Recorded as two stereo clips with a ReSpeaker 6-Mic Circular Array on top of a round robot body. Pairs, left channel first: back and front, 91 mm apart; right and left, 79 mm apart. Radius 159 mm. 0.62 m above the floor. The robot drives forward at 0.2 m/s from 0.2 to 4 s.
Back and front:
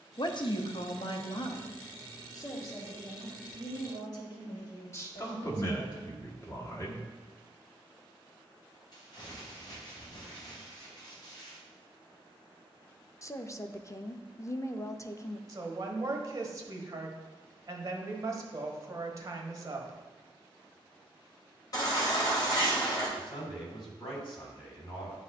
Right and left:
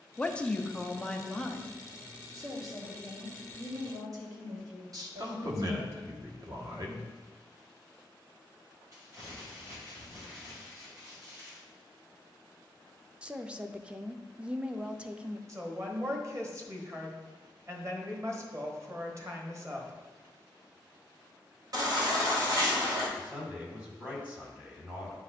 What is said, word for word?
What do you call my line? Sure, said the king. Give me while taking refuge in Stop a his minute, garden. he replied. Sir, said the king, ye may well take him. So one more kiss, sweetheart, and then we must go, for our time is up. Sunday was a bright Sunday in autumn.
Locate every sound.
0.2 s a woman speaking: 165° right, 0.8 m; by 1.8 s 170° right, 1.0 m
2.3 s a woman speaking: 130° left, 2.5 m; by 5.9 s 135° left, 2.5 m
4.9 s a man speaking: 125° left, 1.5 m
8.9 s crumpling: 135° left, 2.5 m
13.2 s a woman speaking: 160° left, 0.6 m
15.5 s a woman speaking: 50° left, 1.3 m
21.7 s a baby crying: 130° left, 1.2 m
23.2 s a man speaking: 160° left, 2.5 m